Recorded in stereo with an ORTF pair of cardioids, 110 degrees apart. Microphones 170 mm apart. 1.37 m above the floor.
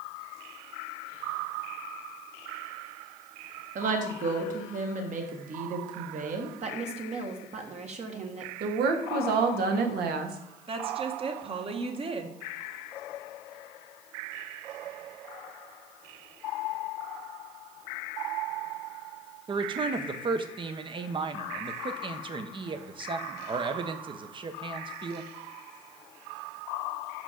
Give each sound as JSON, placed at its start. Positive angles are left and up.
{"t": 3.8, "sound": "a woman speaking", "azimuth_deg": -50, "distance_m": 1.8}
{"t": 6.6, "sound": "a woman speaking", "azimuth_deg": -45, "distance_m": 1.5}
{"t": 8.6, "sound": "a woman speaking", "azimuth_deg": -70, "distance_m": 1.6}
{"t": 10.7, "sound": "a woman speaking", "azimuth_deg": -35, "distance_m": 1.4}
{"t": 19.5, "sound": "a woman speaking", "azimuth_deg": -30, "distance_m": 0.9}